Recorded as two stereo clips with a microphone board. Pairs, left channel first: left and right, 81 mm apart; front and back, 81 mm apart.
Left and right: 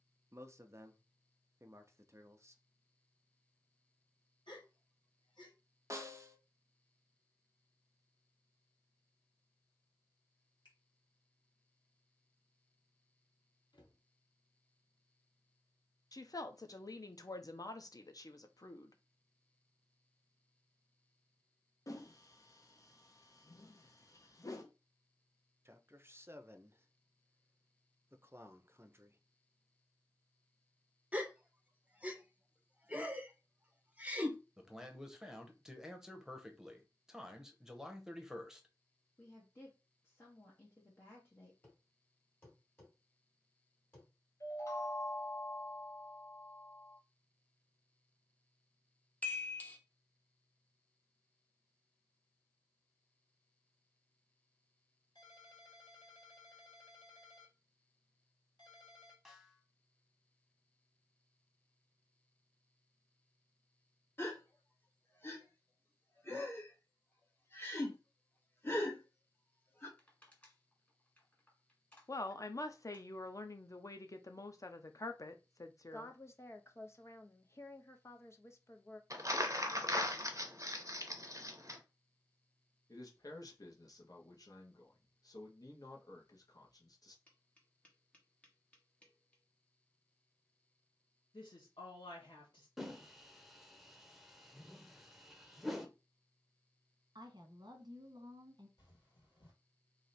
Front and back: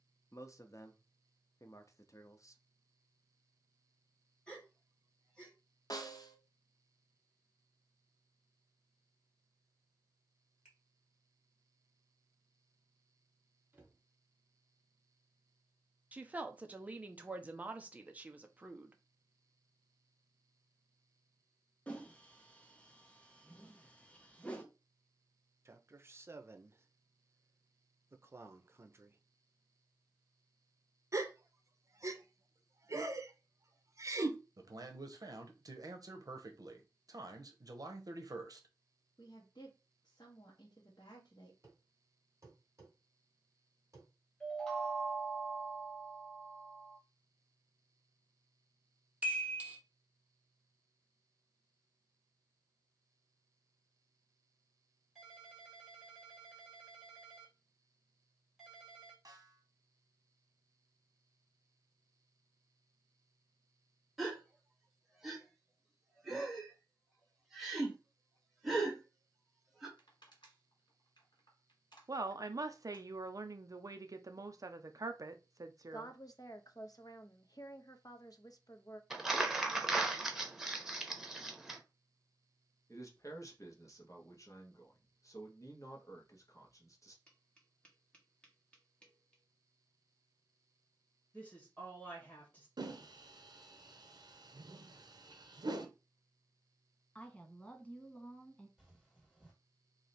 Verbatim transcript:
"Most of them," remarked the turtles. She felt such a leaning towards immodesty that she was a prude. Chapter seven. The Clown Country. The plan was found to answer perfectly. Times, July thirty-first. We have dipped somewhat into the bag today. "Well, I must say you are learning the way to get the most out of the carpet," said Cyril. God was there, close around them, hearing her father's whispered work. "It is parish business about which I am going, so it need not irk his conscience to..." "This is all I have to say. I have loved you long and..."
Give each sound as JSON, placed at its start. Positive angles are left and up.
{"t": 0.3, "sound": "a man speaking", "azimuth_deg": -40, "distance_m": 0.5}
{"t": 4.5, "sound": "a gasp", "azimuth_deg": 80, "distance_m": 2.0}
{"t": 5.9, "sound": "a snare drum", "azimuth_deg": -35, "distance_m": 0.7}
{"t": 10.7, "sound": "a finger snap", "azimuth_deg": 100, "distance_m": 2.5}
{"t": 13.7, "sound": "a cupboard door", "azimuth_deg": 115, "distance_m": 1.1}
{"t": 16.1, "sound": "a woman speaking", "azimuth_deg": 115, "distance_m": 0.6}
{"t": 21.9, "sound": "a whoosh", "azimuth_deg": 70, "distance_m": 0.8}
{"t": 25.6, "sound": "a man speaking", "azimuth_deg": -135, "distance_m": 0.5}
{"t": 31.1, "sound": "a gasp", "azimuth_deg": -155, "distance_m": 0.6}
{"t": 34.6, "sound": "a man speaking", "azimuth_deg": -170, "distance_m": 0.8}
{"t": 39.2, "sound": "a woman speaking", "azimuth_deg": 35, "distance_m": 1.0}
{"t": 41.6, "sound": "a thud", "azimuth_deg": 145, "distance_m": 2.0}
{"t": 44.4, "sound": "a chime", "azimuth_deg": 80, "distance_m": 1.0}
{"t": 49.2, "sound": "a chime", "azimuth_deg": 135, "distance_m": 1.0}
{"t": 55.1, "sound": "a ringtone", "azimuth_deg": 95, "distance_m": 2.5}
{"t": 59.2, "sound": "a snare drum", "azimuth_deg": -175, "distance_m": 1.1}
{"t": 64.2, "sound": "a gasp", "azimuth_deg": 95, "distance_m": 1.2}
{"t": 70.0, "sound": "crushing", "azimuth_deg": 20, "distance_m": 1.9}
{"t": 72.1, "sound": "a woman speaking", "azimuth_deg": 135, "distance_m": 0.6}
{"t": 75.9, "sound": "a woman speaking", "azimuth_deg": 35, "distance_m": 0.7}
{"t": 79.1, "sound": "crumpling", "azimuth_deg": -100, "distance_m": 0.7}
{"t": 82.9, "sound": "a man speaking", "azimuth_deg": 50, "distance_m": 1.1}
{"t": 87.3, "sound": "tapping", "azimuth_deg": 50, "distance_m": 1.2}
{"t": 91.3, "sound": "a woman speaking", "azimuth_deg": 75, "distance_m": 1.8}
{"t": 92.8, "sound": "a whoosh", "azimuth_deg": -175, "distance_m": 0.7}
{"t": 97.2, "sound": "a woman speaking", "azimuth_deg": -70, "distance_m": 1.2}
{"t": 98.8, "sound": "footsteps", "azimuth_deg": 100, "distance_m": 3.0}